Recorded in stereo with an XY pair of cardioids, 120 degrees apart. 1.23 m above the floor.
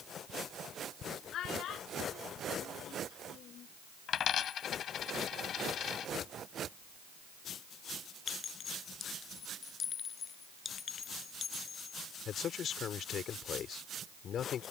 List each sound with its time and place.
1.3 s a child speaking: 60° left
4.1 s a dropped coin: 55° left
8.3 s a clink: 40° left
12.2 s a man speaking: 50° left